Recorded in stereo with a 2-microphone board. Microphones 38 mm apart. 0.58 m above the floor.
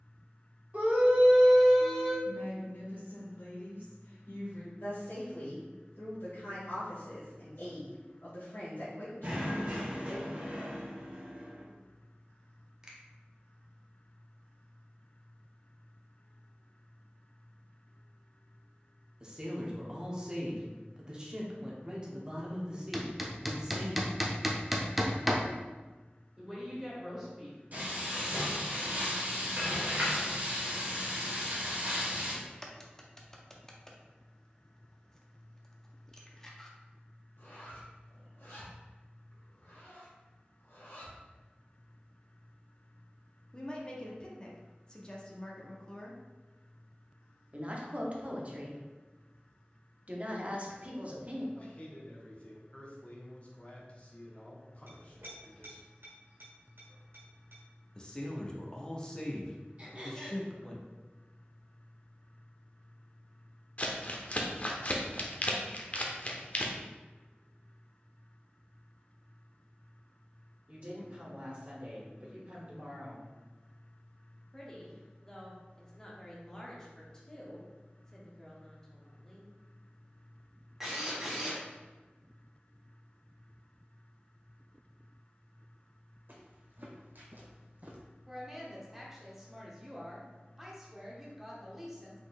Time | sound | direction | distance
0.7 | a scream | 40° right (ahead or behind) | 1.6 m
2.2 | a woman speaking | 65° left (ahead or behind) | 1.6 m
4.8 | a woman speaking | 65° left (ahead or behind) | 2.0 m
9.2 | knocking | 35° right (ahead or behind) | 1.2 m
12.8 | a finger snap | 20° right (ahead or behind) | 0.8 m
19.2 | a man speaking | 20° right (ahead or behind) | 1.0 m
22.9 | hammering | centre (ahead or behind) | 0.5 m
26.4 | a woman speaking | 10° right (ahead or behind) | 1.9 m
27.7 | frying | 50° right (ahead or behind) | 1.6 m
32.5 | a crack | 15° left (ahead or behind) | 0.6 m
37.4 | a zipper | 75° left (ahead or behind) | 1.8 m
43.5 | a woman speaking | 25° left (ahead or behind) | 0.8 m
47.5 | a woman speaking | 40° right (ahead or behind) | 0.8 m
51.5 | a man speaking | 35° left (ahead or behind) | 1.2 m
54.9 | a clink | 70° right (ahead or behind) | 1.5 m
58.0 | a man speaking | 20° left (ahead or behind) | 0.7 m
59.8 | throat clearing | 35° right (ahead or behind) | 1.7 m
63.8 | crumpling | 40° left (ahead or behind) | 0.6 m
70.7 | a woman speaking | 45° right (ahead or behind) | 1.6 m
74.5 | a woman speaking | 15° left (ahead or behind) | 1.0 m
80.8 | a drill | 10° right (ahead or behind) | 1.4 m
86.3 | footsteps | 65° right (ahead or behind) | 1.5 m
88.3 | a woman speaking | 10° right (ahead or behind) | 1.1 m